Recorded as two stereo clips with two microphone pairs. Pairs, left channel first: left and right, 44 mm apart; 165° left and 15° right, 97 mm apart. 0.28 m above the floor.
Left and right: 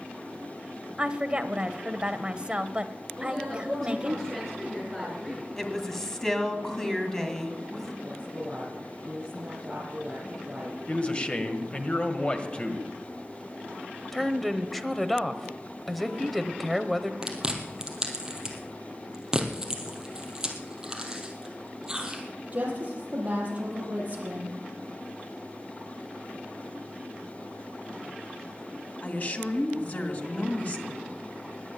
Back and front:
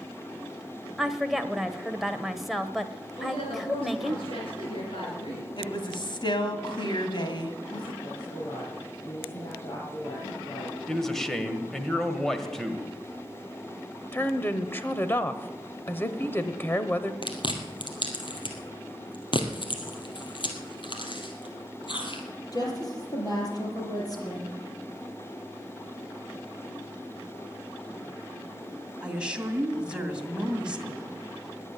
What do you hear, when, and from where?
1.0 s a woman speaking: 100° right, 0.9 m
3.2 s a woman speaking: 175° left, 4.5 m
5.6 s a woman speaking: 165° left, 2 m
8.0 s a woman speaking: 160° right, 5.5 m
10.9 s a man speaking: 80° left, 1.5 m
14.1 s a woman speaking: 160° left, 1.0 m
17.2 s chewing: 165° right, 2.5 m
22.5 s a woman speaking: 145° right, 6.5 m
29.0 s a woman speaking: 60° left, 2 m